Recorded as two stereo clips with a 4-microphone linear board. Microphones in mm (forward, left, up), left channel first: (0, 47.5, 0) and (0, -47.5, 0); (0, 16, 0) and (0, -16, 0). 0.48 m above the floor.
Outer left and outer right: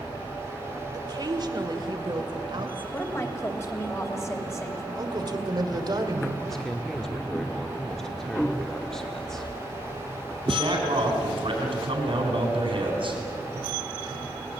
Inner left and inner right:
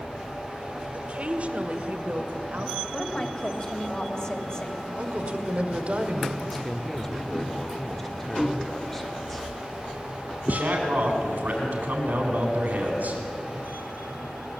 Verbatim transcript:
Occasionally he built an outfit. One of my clothes from the office said the same. Uncle took them into the dining room. Once again, he is very long, almost entirely out of sweats. Jack off, Brennan, come down on their heads.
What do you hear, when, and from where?
0.9 s a woman speaking: 45° right (ahead or behind), 1.4 m; by 2.8 s 50° right (ahead or behind), 2 m
2.9 s a woman speaking: 30° left (ahead or behind), 2.5 m
5.0 s a man speaking: 45° right (ahead or behind), 2.0 m
6.5 s a man speaking: 5° left (ahead or behind), 1.0 m
10.4 s a man speaking: 65° right (ahead or behind), 3.5 m